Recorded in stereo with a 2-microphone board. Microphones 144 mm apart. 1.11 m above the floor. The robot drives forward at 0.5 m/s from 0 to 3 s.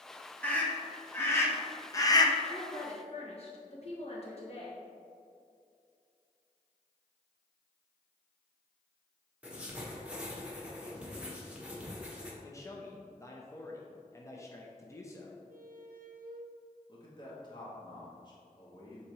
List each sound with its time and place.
0.4 s a scream: 10° left (ahead or behind), 1.5 m; by 2.3 s 30° left (ahead or behind), 0.6 m
2.4 s a woman speaking: 55° left (ahead or behind), 1.3 m; by 4.8 s 45° left (ahead or behind), 1.4 m
9.4 s writing: 10° right (ahead or behind), 1.3 m
12.4 s a man speaking: 20° left (ahead or behind), 0.7 m
15.5 s a squeak: 80° right, 0.5 m
16.9 s a man speaking: 30° left (ahead or behind), 1.7 m